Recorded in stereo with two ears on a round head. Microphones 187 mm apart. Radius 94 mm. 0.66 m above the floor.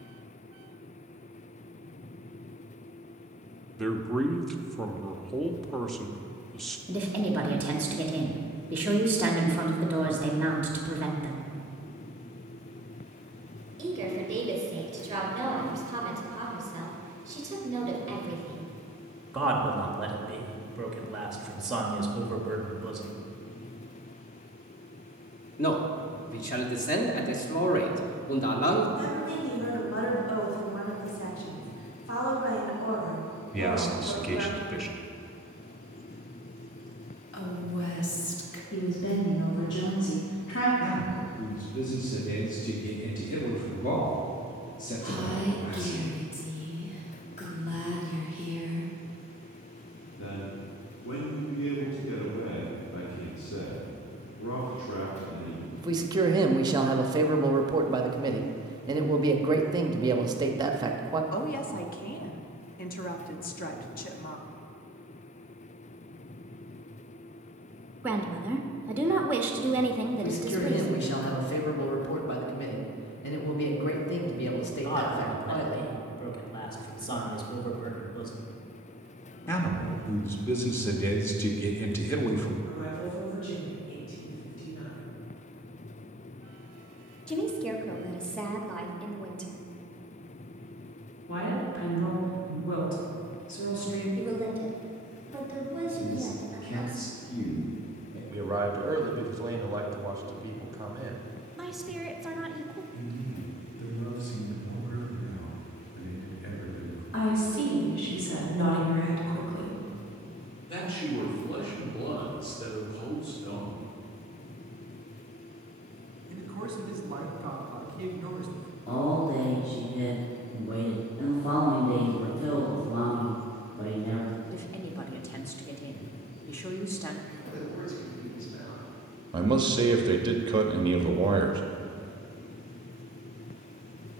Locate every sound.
3.8 s a man speaking: centre (ahead or behind), 0.6 m
6.9 s a woman speaking: 10° right (ahead or behind), 0.8 m
13.8 s a woman speaking: 20° right (ahead or behind), 2 m
19.3 s a man speaking: 5° right (ahead or behind), 1.0 m
25.6 s a man speaking: 40° left (ahead or behind), 1.0 m
29.0 s a woman speaking: 70° left (ahead or behind), 2 m
33.5 s a man speaking: centre (ahead or behind), 1.0 m
37.3 s a woman speaking: 60° left (ahead or behind), 1.7 m
38.7 s a woman speaking: 60° left (ahead or behind), 1.0 m
40.8 s a man speaking: 40° left (ahead or behind), 1.2 m
45.0 s a woman speaking: 30° left (ahead or behind), 0.9 m
50.2 s a man speaking: 65° left (ahead or behind), 1.2 m
55.8 s a man speaking: 20° right (ahead or behind), 0.6 m
61.3 s a woman speaking: 45° left (ahead or behind), 0.7 m
68.0 s a woman speaking: 10° right (ahead or behind), 0.5 m
70.1 s a man speaking: 60° left (ahead or behind), 1.5 m
74.8 s a man speaking: 20° left (ahead or behind), 1.5 m
79.5 s a man speaking: 10° left (ahead or behind), 0.8 m
82.6 s a woman speaking: 65° left (ahead or behind), 3 m
87.3 s a woman speaking: 5° left (ahead or behind), 0.9 m
91.3 s a woman speaking: 60° left (ahead or behind), 2.5 m
94.2 s a woman speaking: 10° right (ahead or behind), 1.7 m
96.0 s a man speaking: 45° left (ahead or behind), 1.5 m
98.3 s a man speaking: 15° right (ahead or behind), 0.9 m
101.6 s a woman speaking: centre (ahead or behind), 0.6 m
102.9 s a man speaking: 55° left (ahead or behind), 2.5 m
107.1 s a woman speaking: 55° left (ahead or behind), 3 m
110.7 s a man speaking: 25° left (ahead or behind), 1.9 m
116.3 s a man speaking: 25° right (ahead or behind), 1.0 m
118.9 s a man speaking: 35° left (ahead or behind), 1.5 m
124.4 s a woman speaking: 10° left (ahead or behind), 0.7 m
127.2 s a man speaking: 45° left (ahead or behind), 3 m
129.3 s a man speaking: 20° right (ahead or behind), 0.6 m